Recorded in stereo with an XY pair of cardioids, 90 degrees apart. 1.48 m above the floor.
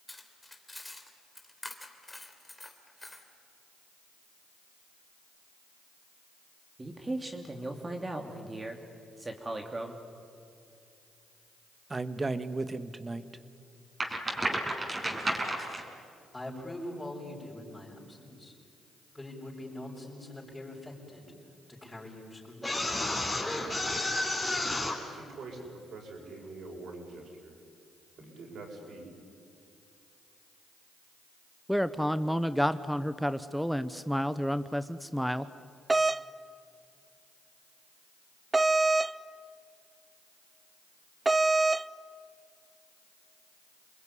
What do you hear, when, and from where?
0.1 s cutlery clinking: 15° left, 3 m
6.8 s a man speaking: 20° right, 2.5 m
11.9 s a man speaking: 25° right, 1.5 m
14.0 s a rattle: 20° right, 4.5 m
16.3 s a man speaking: 15° left, 6.5 m
22.6 s a scream: 5° left, 3.5 m
25.1 s a man speaking: 65° right, 7.5 m
31.7 s a man speaking: straight ahead, 0.8 m
35.9 s a doorbell: 20° right, 0.6 m